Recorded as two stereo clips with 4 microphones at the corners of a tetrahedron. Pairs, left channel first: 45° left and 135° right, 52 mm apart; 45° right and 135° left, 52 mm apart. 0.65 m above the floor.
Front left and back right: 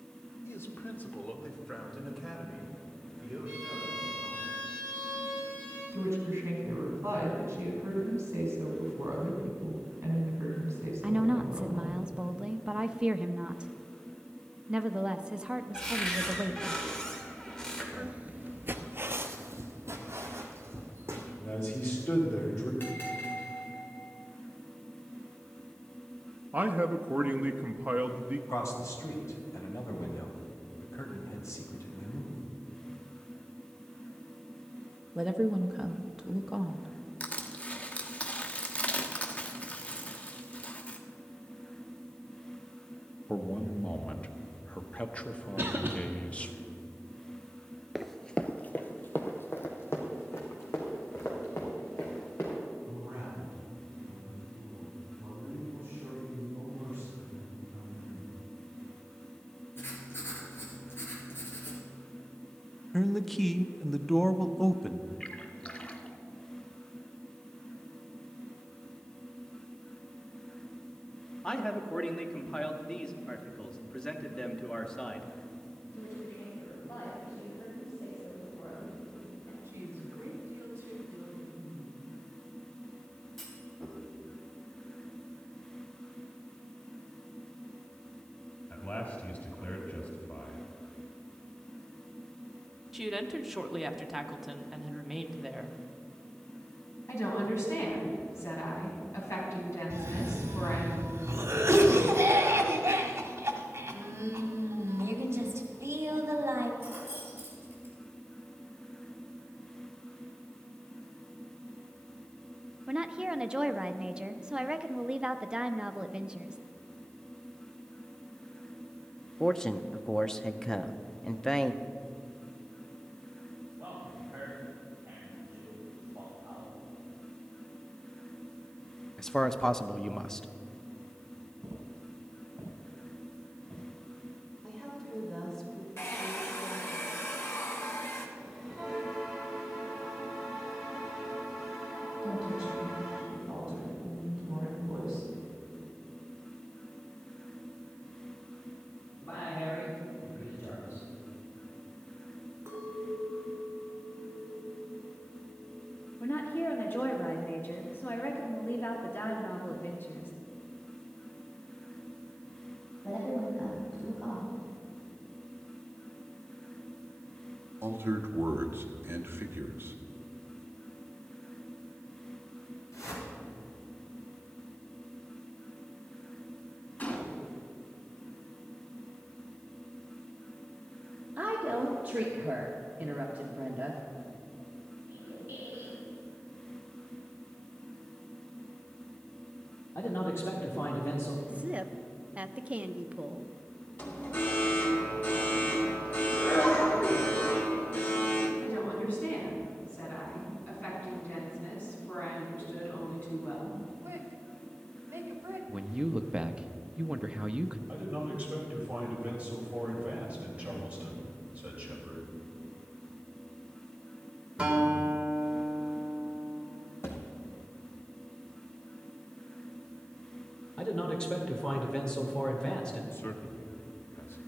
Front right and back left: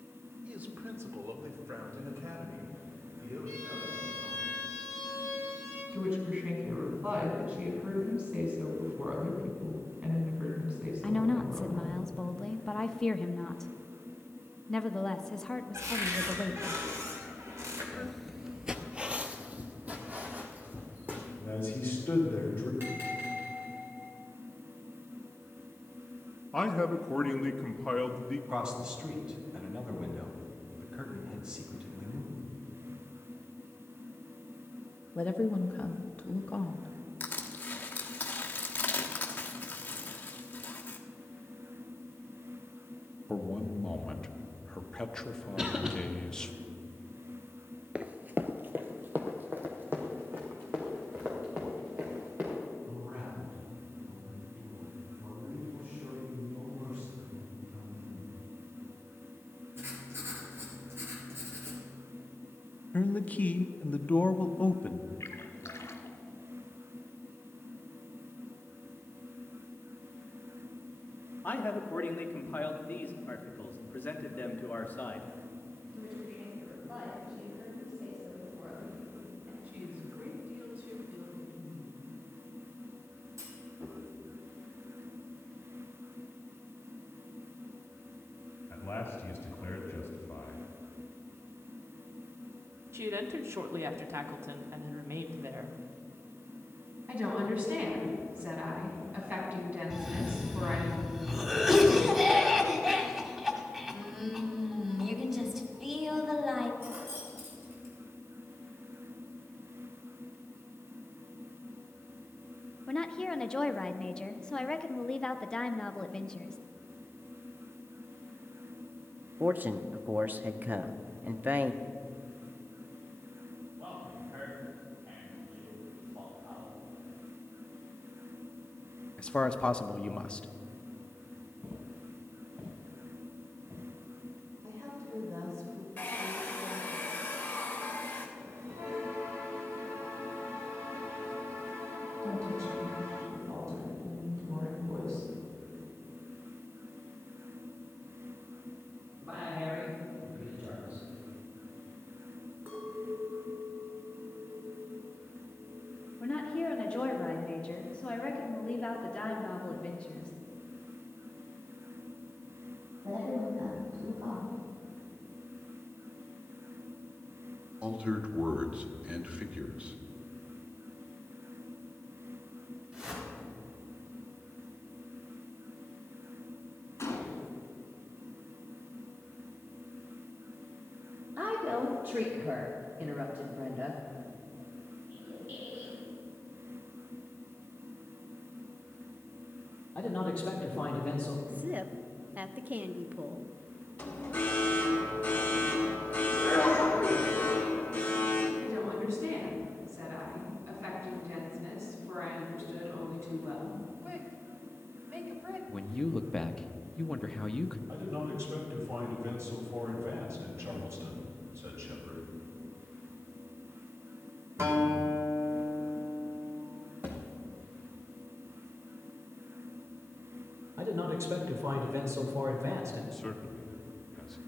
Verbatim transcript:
He is principal of the Fountain Academy. You know that. To which Krishnamurti replied that she had heard him say so before other people, and had heard him say so. I know not, said Miles boldly, but I fear him not. Nevertheless, his heart was heavy with the weight. As he stood there dripping, I have accordingly compiled the... Across the street, at another window, the curtain had secretly moved. Let everyone come to look on. For one moment, her petrified gaze turn the key and the door will open. I have accordingly compiled these articles and presented them to our side. At last he is declared justified. She had entered shortly after Tackleton and had remained there. I don't understand, said I, affecting denseness, for I... mm, you can just feel the light. We're not here on a joyride, Major, so I reckon we'll leave out the dime novel adventures. Fortune, of course, had come, and fame... As far as possible, you must. I helped her thus with Bye, Harry. Read Jarvis. We're not here on a joyride, Major, so I reckon we'll leave out the dime novel adventures. Let everyone come to look on. Altered words and figures. I don't treat her, interrupted Brenda. I did not expect to find events so... Zip at the candy pull. I don't understand, said I, affecting denseness, for I understood only too well. Quick, make a break. When you look back, you wonder how you could... I did not expect to find events so far advanced in Charleston, said Shepard. I did not expect to find events so far advanced in... Certainly, Bessie.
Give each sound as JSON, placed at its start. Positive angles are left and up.
{"t": 0.5, "sound": "a man speaking", "azimuth_deg": 70, "distance_m": 1.4}
{"t": 3.5, "sound": "a violin", "azimuth_deg": 155, "distance_m": 6.0}
{"t": 5.9, "sound": "a woman speaking", "azimuth_deg": -165, "distance_m": 4.5}
{"t": 11.0, "sound": "a woman speaking", "azimuth_deg": -100, "distance_m": 0.5}
{"t": 15.7, "sound": "a cupboard door", "azimuth_deg": 125, "distance_m": 1.9}
{"t": 17.9, "sound": "footsteps", "azimuth_deg": -100, "distance_m": 0.6}
{"t": 21.4, "sound": "a man speaking", "azimuth_deg": 5, "distance_m": 2.0}
{"t": 22.8, "sound": "a bell", "azimuth_deg": 90, "distance_m": 4.0}
{"t": 26.5, "sound": "a man speaking", "azimuth_deg": -120, "distance_m": 0.6}
{"t": 28.5, "sound": "a man speaking", "azimuth_deg": 60, "distance_m": 2.5}
{"t": 35.1, "sound": "a woman speaking", "azimuth_deg": -55, "distance_m": 0.6}
{"t": 37.2, "sound": "crushing", "azimuth_deg": -5, "distance_m": 1.2}
{"t": 43.3, "sound": "a man speaking", "azimuth_deg": 15, "distance_m": 0.8}
{"t": 45.6, "sound": "a cough", "azimuth_deg": -155, "distance_m": 1.0}
{"t": 48.0, "sound": "running footsteps", "azimuth_deg": 155, "distance_m": 0.6}
{"t": 52.9, "sound": "a man speaking", "azimuth_deg": 175, "distance_m": 5.5}
{"t": 59.8, "sound": "writing", "azimuth_deg": 90, "distance_m": 3.5}
{"t": 62.9, "sound": "a man speaking", "azimuth_deg": -40, "distance_m": 0.6}
{"t": 65.2, "sound": "a splash", "azimuth_deg": -20, "distance_m": 1.2}
{"t": 71.4, "sound": "a man speaking", "azimuth_deg": -20, "distance_m": 1.1}
{"t": 75.9, "sound": "a woman speaking", "azimuth_deg": 70, "distance_m": 4.5}
{"t": 79.6, "sound": "a woman speaking", "azimuth_deg": -175, "distance_m": 5.0}
{"t": 83.4, "sound": "a clunk", "azimuth_deg": 130, "distance_m": 3.0}
{"t": 88.7, "sound": "a man speaking", "azimuth_deg": -5, "distance_m": 3.0}
{"t": 92.9, "sound": "a woman speaking", "azimuth_deg": 140, "distance_m": 0.9}
{"t": 97.1, "sound": "a woman speaking", "azimuth_deg": 75, "distance_m": 5.0}
{"t": 99.9, "sound": "a cough", "azimuth_deg": -145, "distance_m": 1.8}
{"t": 106.8, "sound": "keys jangling", "azimuth_deg": 175, "distance_m": 4.0}
{"t": 112.9, "sound": "a woman speaking", "azimuth_deg": -90, "distance_m": 0.5}
{"t": 119.4, "sound": "a man speaking", "azimuth_deg": 115, "distance_m": 0.6}
{"t": 123.8, "sound": "a man speaking", "azimuth_deg": 165, "distance_m": 3.5}
{"t": 129.2, "sound": "a man speaking", "azimuth_deg": -20, "distance_m": 0.5}
{"t": 131.6, "sound": "footsteps", "azimuth_deg": -165, "distance_m": 4.5}
{"t": 134.6, "sound": "a woman speaking", "azimuth_deg": 125, "distance_m": 2.0}
{"t": 136.0, "sound": "a hair dryer", "azimuth_deg": 10, "distance_m": 2.0}
{"t": 138.4, "sound": "a bell", "azimuth_deg": 140, "distance_m": 3.0}
{"t": 142.2, "sound": "a woman speaking", "azimuth_deg": 155, "distance_m": 5.0}
{"t": 149.2, "sound": "a man speaking", "azimuth_deg": 80, "distance_m": 6.0}
{"t": 152.7, "sound": "a clink", "azimuth_deg": -175, "distance_m": 3.5}
{"t": 156.2, "sound": "a woman speaking", "azimuth_deg": 15, "distance_m": 1.4}
{"t": 163.0, "sound": "a woman speaking", "azimuth_deg": 130, "distance_m": 3.5}
{"t": 167.8, "sound": "a man speaking", "azimuth_deg": -160, "distance_m": 1.1}
{"t": 172.9, "sound": "a whoosh", "azimuth_deg": 65, "distance_m": 4.5}
{"t": 177.0, "sound": "a gunshot", "azimuth_deg": -10, "distance_m": 2.5}
{"t": 181.4, "sound": "a woman speaking", "azimuth_deg": 175, "distance_m": 1.2}
{"t": 185.1, "sound": "a squeak", "azimuth_deg": 175, "distance_m": 5.0}
{"t": 189.9, "sound": "a man speaking", "azimuth_deg": 20, "distance_m": 1.7}
{"t": 191.5, "sound": "a woman speaking", "azimuth_deg": 175, "distance_m": 0.6}
{"t": 194.0, "sound": "an alarm", "azimuth_deg": 5, "distance_m": 2.0}
{"t": 198.6, "sound": "a woman speaking", "azimuth_deg": 105, "distance_m": 6.0}
{"t": 204.0, "sound": "a woman speaking", "azimuth_deg": -175, "distance_m": 2.5}
{"t": 205.7, "sound": "a man speaking", "azimuth_deg": -100, "distance_m": 0.6}
{"t": 207.9, "sound": "a man speaking", "azimuth_deg": 160, "distance_m": 3.5}
{"t": 214.6, "sound": "a guitar", "azimuth_deg": 160, "distance_m": 2.5}
{"t": 217.0, "sound": "a thud", "azimuth_deg": 80, "distance_m": 2.0}
{"t": 220.8, "sound": "a man speaking", "azimuth_deg": 120, "distance_m": 1.8}
{"t": 223.1, "sound": "a man speaking", "azimuth_deg": 35, "distance_m": 1.2}